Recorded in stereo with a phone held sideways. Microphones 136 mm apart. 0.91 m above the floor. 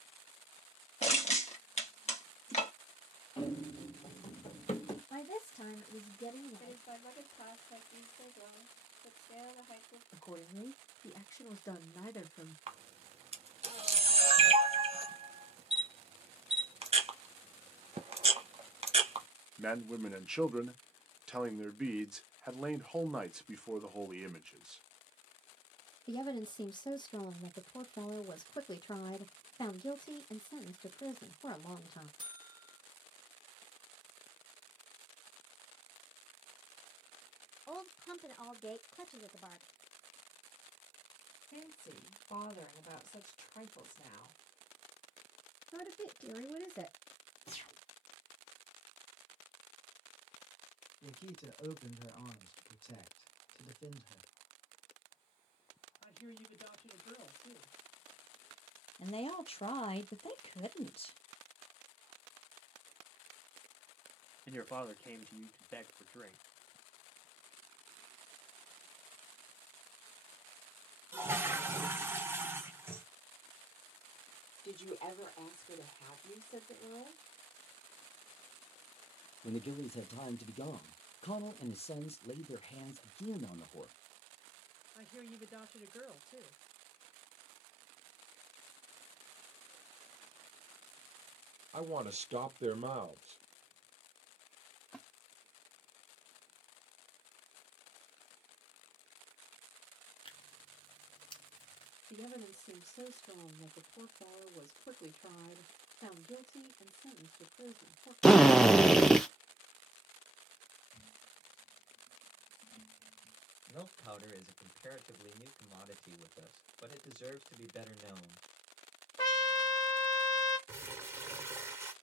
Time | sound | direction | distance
1.0 | crushing | 55° left (ahead or behind) | 0.9 m
3.4 | running footsteps | 40° left (ahead or behind) | 1.1 m
5.1 | a woman speaking | 45° left (ahead or behind) | 0.9 m
6.6 | a woman speaking | 55° left (ahead or behind) | 1.6 m
10.1 | a woman speaking | 20° left (ahead or behind) | 0.7 m
12.7 | a camera shutter | 50° right (ahead or behind) | 0.6 m
19.6 | a man speaking | 5° right (ahead or behind) | 0.7 m
26.1 | a woman speaking | 35° left (ahead or behind) | 0.7 m
32.2 | a buzzer | 35° right (ahead or behind) | 0.8 m
37.7 | a woman speaking | 5° left (ahead or behind) | 0.5 m
41.5 | a woman speaking | 70° left (ahead or behind) | 1.3 m
45.7 | a woman speaking | 10° left (ahead or behind) | 0.5 m
47.5 | a gunshot | 55° left (ahead or behind) | 1.2 m
51.0 | a man speaking | 40° left (ahead or behind) | 1.6 m
56.0 | a woman speaking | 60° left (ahead or behind) | 1.6 m
59.0 | a woman speaking | 45° left (ahead or behind) | 0.5 m
64.5 | a man speaking | 15° left (ahead or behind) | 0.7 m
71.1 | a toilet flushing | 15° right (ahead or behind) | 0.6 m
74.6 | a woman speaking | 45° left (ahead or behind) | 1.7 m
79.4 | a man speaking | 50° left (ahead or behind) | 0.6 m
85.0 | a woman speaking | 5° right (ahead or behind) | 0.8 m
91.7 | a man speaking | 55° right (ahead or behind) | 0.6 m
94.9 | a splash | 5° left (ahead or behind) | 0.5 m
100.2 | tearing paper | 40° left (ahead or behind) | 0.6 m
102.1 | a woman speaking | 55° left (ahead or behind) | 1.4 m
108.2 | a drill | 5° left (ahead or behind) | 0.5 m
110.9 | a squeak | 75° left (ahead or behind) | 0.8 m
113.7 | a man speaking | 5° right (ahead or behind) | 1.1 m
119.2 | a trumpet | 30° left (ahead or behind) | 1.1 m
120.7 | crumpling | 20° right (ahead or behind) | 0.5 m